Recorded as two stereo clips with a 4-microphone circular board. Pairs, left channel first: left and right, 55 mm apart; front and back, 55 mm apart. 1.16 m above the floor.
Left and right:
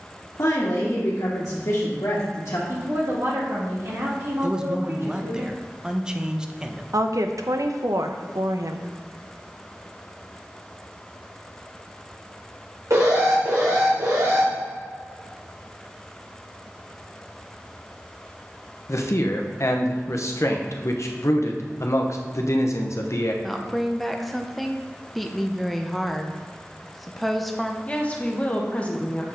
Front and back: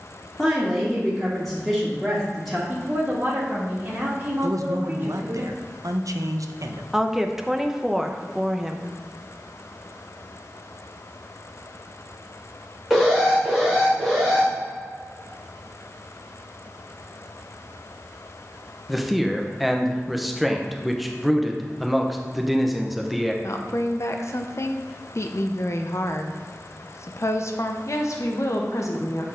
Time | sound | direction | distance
0.4 | a woman speaking | 95° left | 1.4 m
2.7 | a woman speaking | 125° right | 1.9 m
4.4 | a man speaking | 170° right | 0.6 m
6.9 | a woman speaking | 95° right | 0.6 m
12.9 | an alarm | 95° right | 3 m
18.9 | a man speaking | 90° left | 0.8 m
23.4 | a woman speaking | straight ahead | 0.6 m
27.9 | a woman speaking | 20° left | 0.9 m